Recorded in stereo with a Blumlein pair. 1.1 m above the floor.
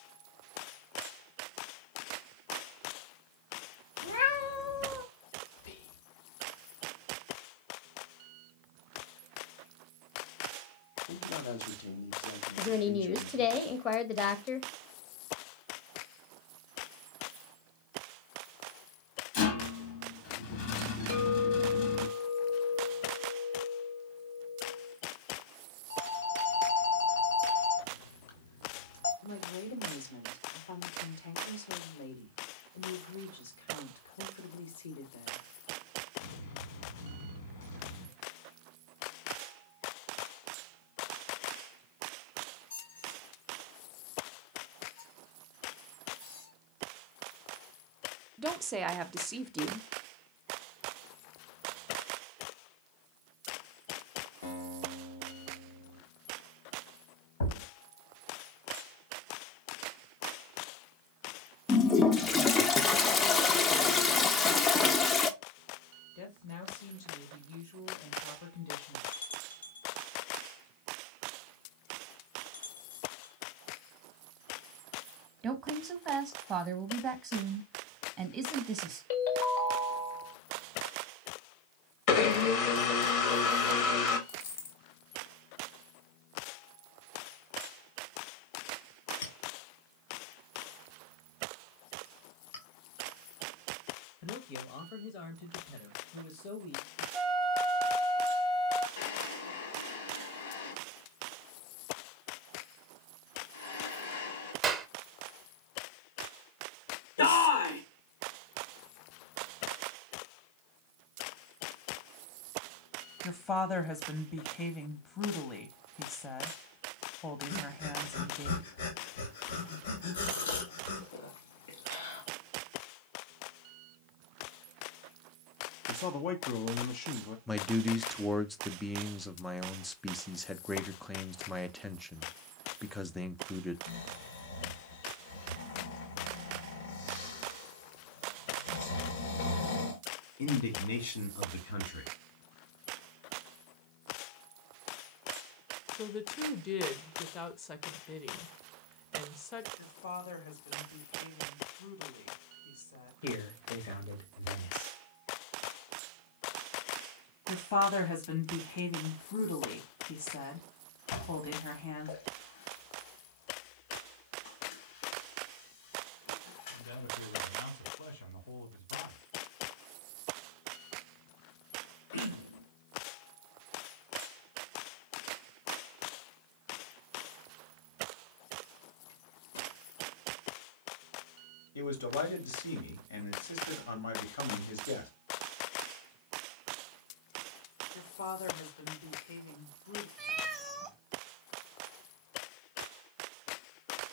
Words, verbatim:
Is there any news today? Inquired the doctor. My great amazement, I found the cantankerous old lady and the egregious count comfortably seated there. Don't say I have deceived you. Death now seems to be the usual and proper condition. Don't cling so fast. Father will be back soon. And isn't this a... Pinocchio offered his arm to Geppetto, who was so weak. Your father has been behaving brutally, he said, holding her hands and feet. I saw the white girl in the machine. What? My duties towards the beings of my own species had greater claims to my attention, because they included... indignation of the country. So the two did without second bidding, and such your father has been behaving brutally, he said. Here they founded Venice. Your father has been behaving brutally, he said, holding her hand. That was an ounce of flesh on the whole of his body. He was delighted to see me and insisted on my becoming his guest. Your father has been behaving brutally.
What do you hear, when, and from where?
4.0 s a cat meowing: 70° left, 1.6 m; by 5.0 s 5° left, 1.0 m
5.6 s whispering: 55° left, 1.1 m
11.1 s a man speaking: 60° left, 0.9 m
12.6 s a woman speaking: 35° left, 1.0 m
19.3 s a rattle: 50° left, 1.3 m
21.1 s a clink: 70° left, 1.4 m
25.9 s a phone ringing: 65° left, 2 m
29.2 s a woman speaking: 70° left, 1.4 m
36.2 s an explosion: 55° left, 1.7 m
42.7 s a squeak: 55° left, 1.1 m
48.4 s a woman speaking: 20° right, 0.7 m
54.4 s a guitar: 65° left, 1.1 m
57.4 s a thud: 65° left, 1.9 m
61.7 s a toilet flushing: 20° left, 0.7 m
66.2 s a woman speaking: 60° left, 1.3 m
69.1 s a bell: 70° left, 1.3 m
75.4 s a woman speaking: 20° right, 1.0 m
79.1 s a ringtone: 50° left, 1.1 m
82.1 s a blender: 45° left, 1.1 m
84.3 s a dropped coin: 55° left, 1.3 m
89.2 s a clink: 65° left, 1.9 m
94.2 s a man speaking: 45° left, 1.1 m
97.1 s a flute: 15° right, 0.7 m
99.0 s a drawer: 60° left, 1.7 m
104.6 s a clap: 25° right, 0.9 m
107.2 s a shout: 70° left, 1.4 m
113.2 s a woman speaking: 20° left, 1.0 m
117.5 s breathing: 60° left, 1.5 m
120.1 s a gasp: 65° left, 1.9 m
125.9 s a man speaking: 45° left, 0.6 m
127.5 s a man speaking: 5° left, 0.5 m
133.9 s snoring: 60° left, 1.2 m
140.4 s a man speaking: 60° left, 1.7 m
145.9 s a woman speaking: 25° left, 0.9 m
149.8 s a woman speaking: 70° left, 1.6 m
153.2 s a man speaking: 60° left, 1.4 m
157.5 s a woman speaking: 60° left, 1.5 m
161.1 s dishes clattering: 55° left, 1.4 m
166.7 s a man speaking: 70° left, 2 m
172.1 s throat clearing: 70° left, 2.5 m
179.1 s a microwave: 60° left, 1.3 m
181.8 s a man speaking: 70° left, 1.8 m
187.9 s a woman speaking: 70° left, 1.4 m
190.2 s a cat meowing: 15° right, 1.0 m